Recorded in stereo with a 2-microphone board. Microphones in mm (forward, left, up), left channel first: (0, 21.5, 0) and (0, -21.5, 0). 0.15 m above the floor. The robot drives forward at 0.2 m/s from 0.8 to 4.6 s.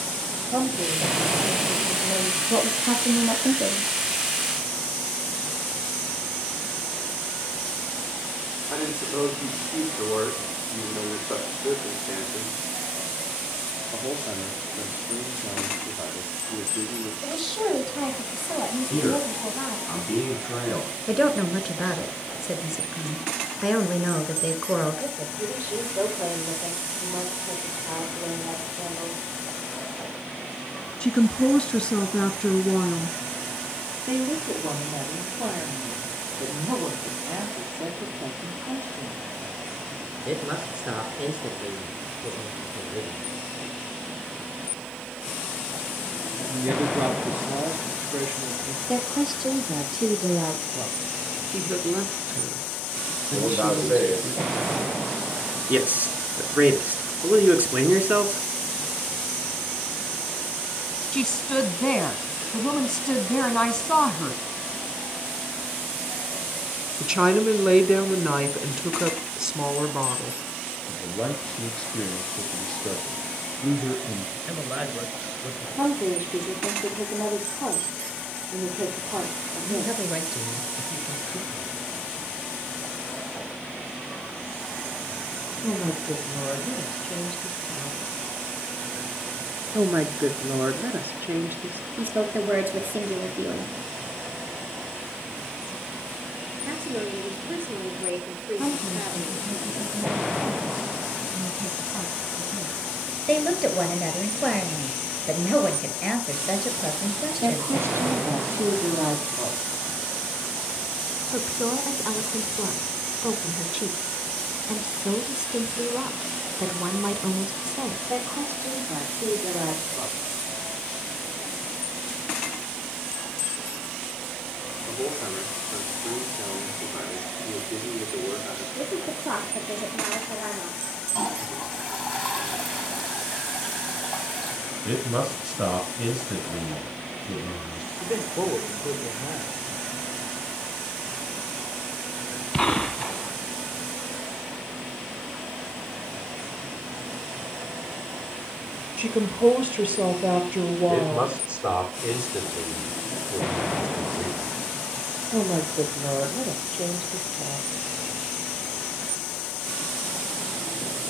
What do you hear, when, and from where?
0.5 s a woman speaking: 65° right (ahead or behind), 7.5 m
2.5 s a woman speaking: 40° right (ahead or behind), 5 m
8.7 s a man speaking: 25° right (ahead or behind), 7.5 m
13.9 s a man speaking: 45° right (ahead or behind), 3.5 m
17.2 s a woman speaking: centre (ahead or behind), 5.5 m
18.9 s a man speaking: 5° left (ahead or behind), 5 m
21.1 s a woman speaking: 10° right (ahead or behind), 1.9 m
25.0 s a woman speaking: 45° right (ahead or behind), 5.5 m
31.0 s a woman speaking: 15° left (ahead or behind), 1.1 m
34.1 s a woman speaking: 65° right (ahead or behind), 3.5 m
40.2 s a man speaking: 25° right (ahead or behind), 2.5 m
46.5 s a man speaking: 40° right (ahead or behind), 2 m
48.9 s a woman speaking: 10° right (ahead or behind), 3.5 m
51.5 s a woman speaking: 30° right (ahead or behind), 1.3 m
53.3 s a man speaking: 5° right (ahead or behind), 5.5 m
55.7 s a man speaking: 40° right (ahead or behind), 1.8 m
61.1 s a woman speaking: 15° left (ahead or behind), 1.1 m
67.0 s a woman speaking: 10° right (ahead or behind), 1.3 m
70.9 s a man speaking: 15° left (ahead or behind), 5 m
74.5 s a man speaking: 30° right (ahead or behind), 1.9 m
75.8 s a woman speaking: 35° right (ahead or behind), 4 m
79.6 s a man speaking: 5° right (ahead or behind), 2 m
85.6 s a woman speaking: 15° left (ahead or behind), 4 m
89.7 s a woman speaking: 50° right (ahead or behind), 1.6 m
92.0 s a woman speaking: 45° right (ahead or behind), 2.5 m
96.7 s a woman speaking: 55° right (ahead or behind), 3 m
98.6 s a woman speaking: 15° left (ahead or behind), 1.3 m
103.3 s a woman speaking: centre (ahead or behind), 3 m
107.4 s a woman speaking: 70° right (ahead or behind), 4.5 m
111.3 s a woman speaking: 20° right (ahead or behind), 1.4 m
118.1 s a woman speaking: 65° right (ahead or behind), 6 m
124.9 s a man speaking: 60° right (ahead or behind), 7.5 m
128.8 s a woman speaking: 65° right (ahead or behind), 3 m
131.2 s a toilet flushing: centre (ahead or behind), 6 m
134.8 s a man speaking: 20° right (ahead or behind), 1.9 m
138.0 s a man speaking: 55° right (ahead or behind), 2.5 m
142.5 s a gunshot: 10° left (ahead or behind), 1.4 m
149.0 s a woman speaking: 40° right (ahead or behind), 2.5 m
150.9 s a man speaking: 30° right (ahead or behind), 8 m
155.3 s a woman speaking: 15° right (ahead or behind), 4 m